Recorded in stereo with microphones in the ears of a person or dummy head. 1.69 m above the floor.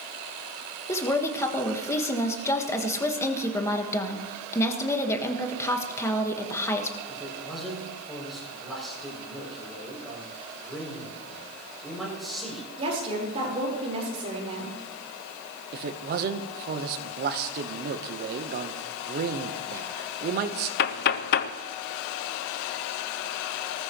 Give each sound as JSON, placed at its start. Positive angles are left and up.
{"t": 0.9, "sound": "a woman speaking", "side_deg": 15, "distance_m": 1.5}
{"t": 7.1, "sound": "a man speaking", "side_deg": 5, "distance_m": 7.0}
{"t": 12.8, "sound": "a woman speaking", "side_deg": -30, "distance_m": 4.5}
{"t": 15.7, "sound": "a man speaking", "side_deg": -50, "distance_m": 1.0}
{"t": 20.8, "sound": "knocking", "side_deg": 60, "distance_m": 0.7}